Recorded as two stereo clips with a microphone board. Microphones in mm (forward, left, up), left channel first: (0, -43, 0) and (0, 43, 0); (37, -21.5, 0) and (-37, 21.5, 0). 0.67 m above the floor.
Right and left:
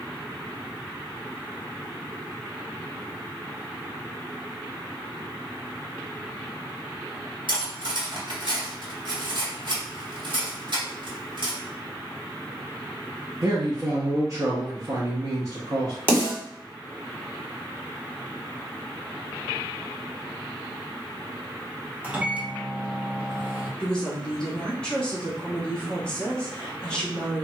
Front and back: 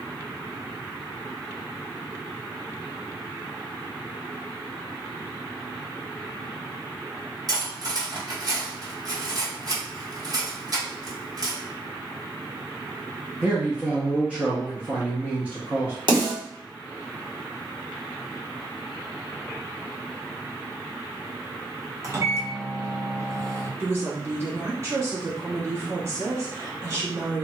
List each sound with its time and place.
7.5 s cutlery clinking: 105° left, 1.0 m
13.4 s a man speaking: 85° left, 0.7 m
16.1 s a snare drum: 155° left, 1.8 m
22.0 s a microwave: 155° left, 0.7 m
23.8 s a woman speaking: 165° right, 1.2 m